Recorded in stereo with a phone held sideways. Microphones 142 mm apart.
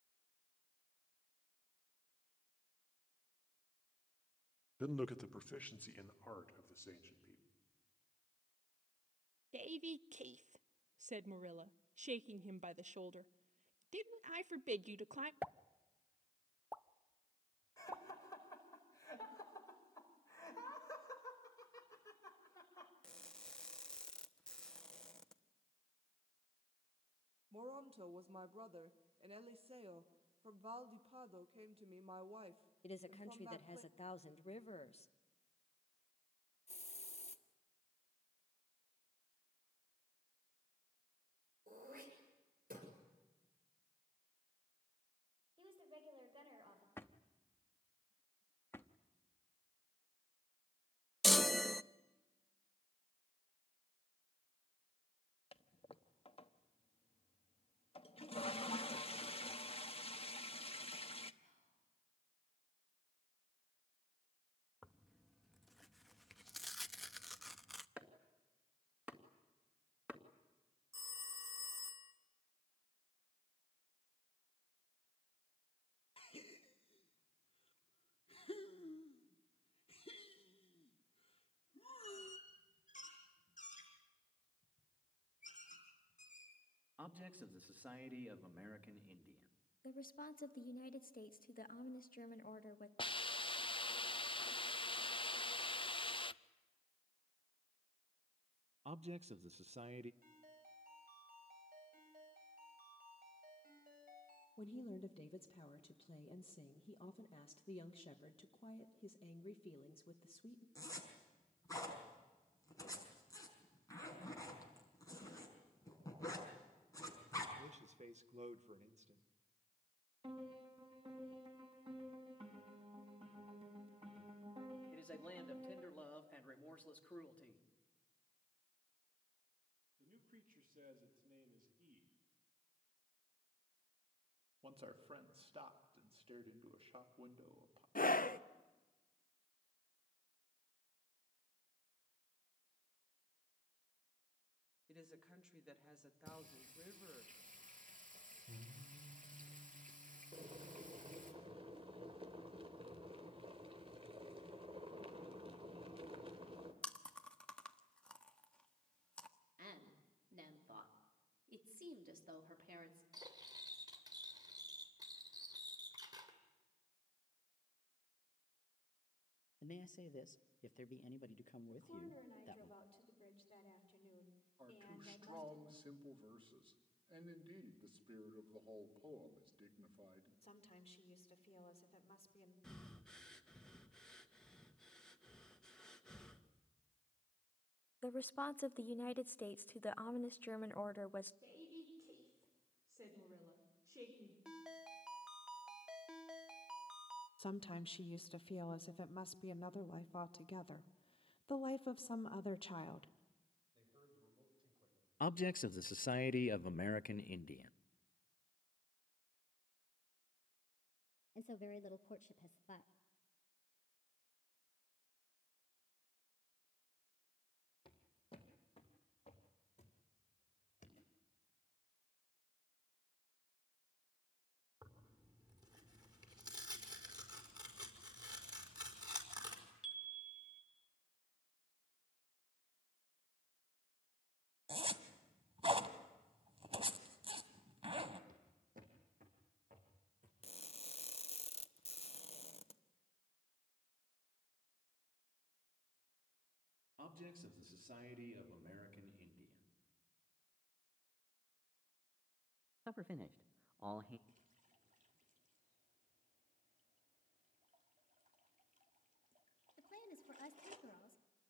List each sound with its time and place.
4.8 s a man speaking: 10° right (ahead or behind), 0.9 m; by 7.4 s 20° left (ahead or behind), 4 m
9.5 s a woman speaking: 55° right (ahead or behind), 0.5 m
15.4 s a pop: 10° right (ahead or behind), 0.5 m
17.8 s laughter: 25° left (ahead or behind), 5.5 m
23.0 s crushing: 5° left (ahead or behind), 1.2 m
27.5 s a woman speaking: 40° right (ahead or behind), 1.6 m
32.8 s a woman speaking: 45° left (ahead or behind), 1.1 m
36.7 s a hiss: 50° left (ahead or behind), 1.6 m
41.7 s throat clearing: 85° right, 7.5 m
45.6 s a woman speaking: 35° right (ahead or behind), 5.5 m
47.0 s a drawer: 15° left (ahead or behind), 0.9 m
51.2 s a chime: centre (ahead or behind), 0.7 m
55.5 s a toilet flushing: 40° left (ahead or behind), 1.1 m
61.4 s whispering: 55° right (ahead or behind), 8 m
64.8 s tearing paper: centre (ahead or behind), 0.8 m
68.0 s chopping: 10° right (ahead or behind), 2 m
70.9 s a phone ringing: 20° right (ahead or behind), 2 m
76.2 s a gasp: 40° left (ahead or behind), 1.6 m
82.0 s a squeak: 60° left (ahead or behind), 5 m
87.0 s a man speaking: 10° right (ahead or behind), 2.5 m
89.8 s a woman speaking: 85° left, 1.8 m
93.0 s a hiss: 35° left (ahead or behind), 0.6 m
98.8 s a man speaking: 50° right (ahead or behind), 0.6 m
100.2 s a ringtone: 85° right, 6 m
104.6 s a woman speaking: 40° left (ahead or behind), 1.7 m
110.8 s a zipper: 25° left (ahead or behind), 6 m
117.6 s a man speaking: 50° right (ahead or behind), 1.8 m
120.2 s a piano: 40° right (ahead or behind), 6 m
124.9 s a man speaking: 10° left (ahead or behind), 3 m
130.0 s a man speaking: 75° right (ahead or behind), 3.5 m
134.6 s a man speaking: 40° right (ahead or behind), 2.5 m
137.9 s a scream: 75° left (ahead or behind), 1.0 m
144.9 s a woman speaking: 5° right (ahead or behind), 3 m
146.2 s singing: 65° right (ahead or behind), 4.5 m
150.3 s boiling: 40° right (ahead or behind), 2 m
156.8 s chewing: 10° left (ahead or behind), 1.5 m
159.6 s a woman speaking: 80° right, 3 m
163.1 s cutlery clinking: 30° right (ahead or behind), 3 m
169.6 s a man speaking: 65° left (ahead or behind), 1.0 m
171.7 s a woman speaking: 45° left (ahead or behind), 6 m
174.6 s a man speaking: 35° right (ahead or behind), 3.5 m
180.4 s a woman speaking: 45° left (ahead or behind), 4 m
182.6 s breathing: 5° left (ahead or behind), 1.6 m
188.0 s a woman speaking: 10° left (ahead or behind), 0.7 m
191.4 s a woman speaking: 20° right (ahead or behind), 5.5 m
194.4 s a ringtone: 5° right (ahead or behind), 1.3 m
197.4 s a woman speaking: 40° left (ahead or behind), 0.8 m
203.7 s a man speaking: 35° right (ahead or behind), 9 m
205.2 s a man speaking: 75° left (ahead or behind), 0.5 m
211.3 s a woman speaking: 60° left (ahead or behind), 0.7 m
217.8 s footsteps: 35° left (ahead or behind), 3.5 m; by 221.1 s 60° left (ahead or behind), 4 m
224.8 s tearing paper: 30° right (ahead or behind), 5 m
229.8 s a chime: 5° right (ahead or behind), 2 m
234.7 s a zipper: 40° right (ahead or behind), 1.6 m
238.3 s footsteps: 65° right (ahead or behind), 3.5 m; by 240.3 s 70° right (ahead or behind), 6.5 m
240.4 s crushing: 45° left (ahead or behind), 1.0 m
247.0 s a man speaking: 85° right, 4.5 m
252.9 s a man speaking: 10° right (ahead or behind), 0.6 m
254.3 s a splash: 60° right (ahead or behind), 2.5 m
259.8 s a woman speaking: 80° left, 1.6 m